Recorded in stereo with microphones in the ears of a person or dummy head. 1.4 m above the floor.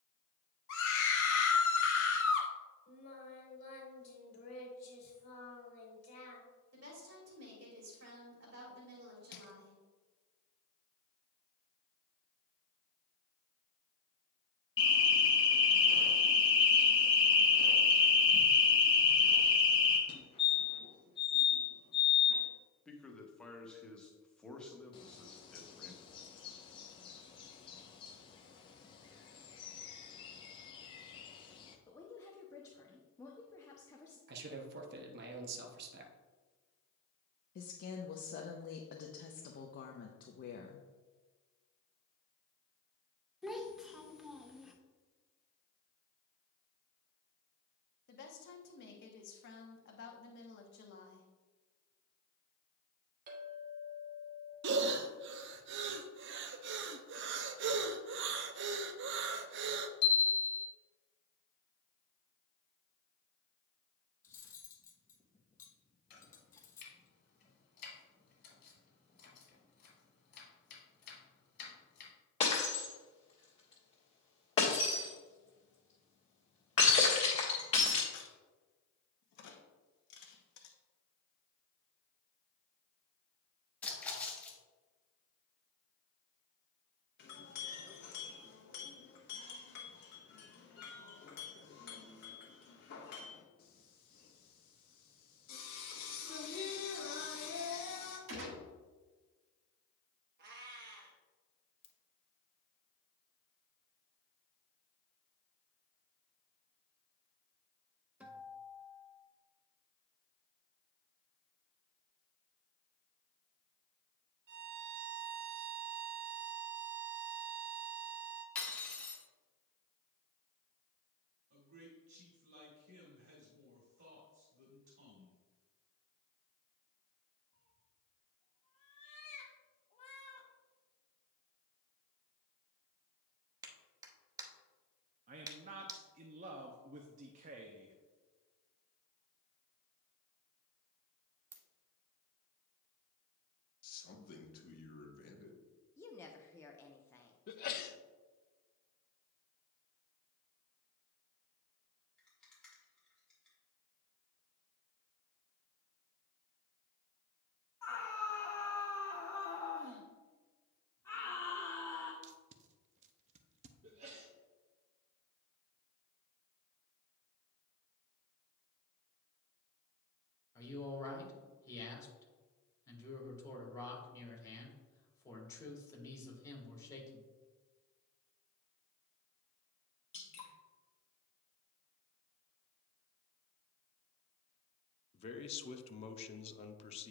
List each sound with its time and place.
0.7 s a scream: 70° left (ahead or behind), 1.1 m
2.9 s singing: 40° left (ahead or behind), 2.5 m
6.7 s a woman speaking: 80° right, 2.5 m
9.3 s crushing: 55° left (ahead or behind), 0.8 m
14.8 s an alarm: 30° left (ahead or behind), 2.5 m
20.1 s a fire alarm: 30° left (ahead or behind), 2 m
22.9 s a man speaking: 10° left (ahead or behind), 0.9 m
24.9 s a bird: 25° left (ahead or behind), 0.9 m
31.9 s a woman speaking: 20° left (ahead or behind), 0.7 m
34.3 s a man speaking: 60° right (ahead or behind), 0.8 m
37.5 s a woman speaking: 50° left (ahead or behind), 0.6 m
43.4 s a child speaking: centre (ahead or behind), 0.7 m
48.1 s a woman speaking: 60° left (ahead or behind), 1.1 m
53.3 s a clink: 50° right (ahead or behind), 1.5 m
54.6 s breathing: 65° right (ahead or behind), 0.5 m
60.0 s a chime: 80° left, 0.8 m
64.2 s cutlery clinking: 20° left (ahead or behind), 1.0 m
66.1 s chopping: 50° left (ahead or behind), 2.5 m
72.4 s breaking glass: 35° left (ahead or behind), 1.5 m
78.1 s a crack: 60° left (ahead or behind), 1.0 m
83.8 s a splash: 10° left (ahead or behind), 1.2 m
87.2 s a clink: 60° left (ahead or behind), 1.2 m
93.6 s singing: 55° left (ahead or behind), 1.5 m
98.3 s a gunshot: 70° right (ahead or behind), 1.9 m
100.4 s a cat meowing: 55° right (ahead or behind), 1.0 m
101.8 s a ringtone: 35° left (ahead or behind), 1.0 m
108.2 s a guitar: 5° right (ahead or behind), 0.8 m
114.5 s a violin: 55° right (ahead or behind), 0.6 m
118.5 s cutlery clinking: 10° left (ahead or behind), 1.6 m
121.5 s a man speaking: 60° right (ahead or behind), 1.7 m
127.5 s a cat meowing: 35° left (ahead or behind), 1.1 m
133.6 s a clap: 20° right (ahead or behind), 0.8 m
135.3 s a man speaking: 45° right (ahead or behind), 0.6 m
141.5 s a ringtone: 15° right (ahead or behind), 1.0 m
143.8 s a man speaking: 50° left (ahead or behind), 1.3 m
146.0 s a woman speaking: 15° left (ahead or behind), 0.6 m
147.5 s a sneeze: 50° left (ahead or behind), 0.6 m
152.2 s a rattle: 5° left (ahead or behind), 2 m
157.8 s a scream: 15° left (ahead or behind), 1.0 m
162.2 s tape being pulled: 40° right (ahead or behind), 0.5 m
163.8 s a sneeze: 40° right (ahead or behind), 0.8 m
170.6 s a man speaking: 20° left (ahead or behind), 1.7 m
180.1 s dripping: 35° left (ahead or behind), 1.2 m
185.1 s a man speaking: 30° left (ahead or behind), 0.7 m